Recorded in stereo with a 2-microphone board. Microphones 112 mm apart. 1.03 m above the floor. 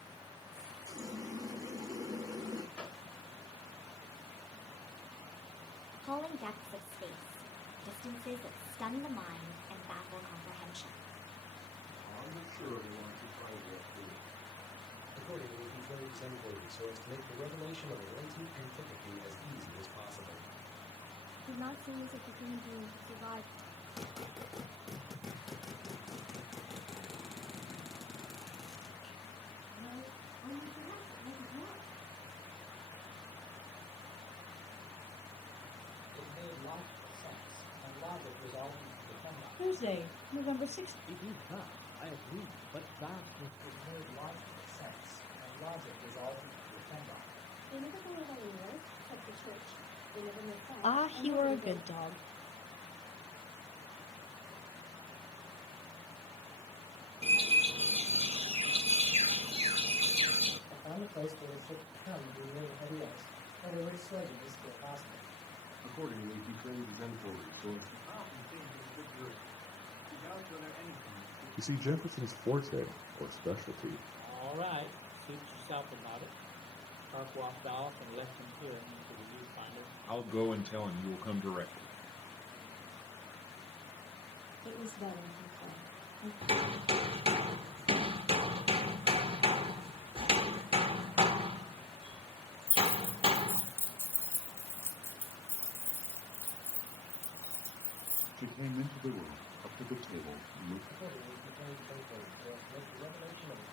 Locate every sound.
0.5 s a running tap: 35° right (ahead or behind), 1.1 m
2.8 s a gunshot: 10° left (ahead or behind), 2 m
6.0 s a woman speaking: centre (ahead or behind), 2 m
11.9 s a man speaking: 35° left (ahead or behind), 8 m
15.2 s a man speaking: centre (ahead or behind), 4 m
21.5 s a woman speaking: 35° right (ahead or behind), 1.0 m
23.6 s a zipper: centre (ahead or behind), 4.5 m
29.7 s a woman speaking: 25° left (ahead or behind), 7.5 m
36.1 s a man speaking: 45° left (ahead or behind), 5.5 m
39.6 s a woman speaking: 80° left, 1.4 m
41.1 s a man speaking: 15° left (ahead or behind), 0.8 m
43.6 s a man speaking: 30° left (ahead or behind), 5 m
47.7 s a woman speaking: 45° left (ahead or behind), 3.5 m
50.8 s a woman speaking: 75° left (ahead or behind), 0.6 m
57.2 s a bird: 65° right (ahead or behind), 0.7 m
60.7 s a man speaking: 30° left (ahead or behind), 6 m
65.8 s a man speaking: 15° right (ahead or behind), 1.7 m
68.1 s a man speaking: 10° left (ahead or behind), 3 m
71.6 s a man speaking: 35° right (ahead or behind), 0.6 m
74.2 s a man speaking: 80° right, 1.1 m
80.1 s a man speaking: 10° left (ahead or behind), 0.7 m
84.7 s a woman speaking: 55° left (ahead or behind), 2.5 m
86.4 s hammering: 60° right (ahead or behind), 1.0 m
92.7 s keys jangling: 20° left (ahead or behind), 1.8 m
98.4 s a man speaking: 35° right (ahead or behind), 1.1 m
100.9 s a man speaking: 15° right (ahead or behind), 4.5 m